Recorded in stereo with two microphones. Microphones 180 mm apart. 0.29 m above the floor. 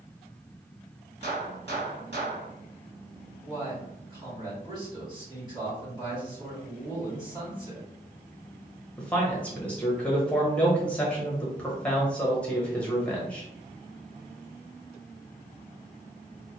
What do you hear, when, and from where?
1.2 s a gunshot: 85° right, 0.7 m
3.4 s a man speaking: 25° right (ahead or behind), 1.9 m
9.0 s a man speaking: 5° left (ahead or behind), 0.9 m